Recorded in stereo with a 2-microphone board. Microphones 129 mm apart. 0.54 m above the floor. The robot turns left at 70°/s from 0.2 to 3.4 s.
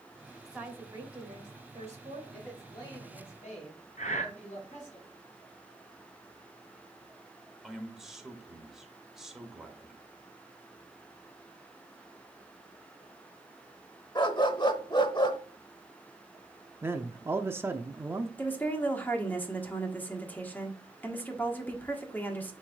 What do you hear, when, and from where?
0.5 s a woman speaking: straight ahead, 2 m; by 2.2 s 125° right, 2 m
2.3 s a woman speaking: 165° right, 4 m; by 5.0 s 115° left, 4 m
4.0 s breathing: 80° left, 2.5 m
7.6 s a man speaking: 5° right (ahead or behind), 1.6 m
14.2 s a dog barking: 35° left (ahead or behind), 0.9 m
16.8 s a man speaking: 20° right (ahead or behind), 0.6 m
18.4 s a woman speaking: 15° left (ahead or behind), 1.3 m